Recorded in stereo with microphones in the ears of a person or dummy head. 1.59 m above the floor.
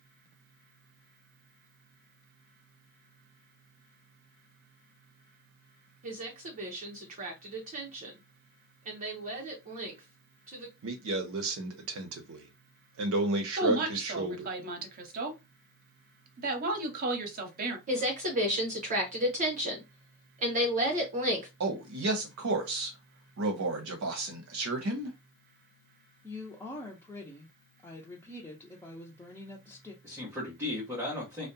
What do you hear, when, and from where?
6.0 s a woman speaking: 40° right (ahead or behind), 0.7 m
10.8 s a man speaking: 70° right (ahead or behind), 0.6 m
13.6 s a woman speaking: 45° right (ahead or behind), 0.8 m
17.9 s a woman speaking: 40° right (ahead or behind), 0.8 m
21.6 s a man speaking: 75° right (ahead or behind), 0.8 m
26.2 s a woman speaking: 15° left (ahead or behind), 0.5 m
30.0 s a man speaking: 10° right (ahead or behind), 0.9 m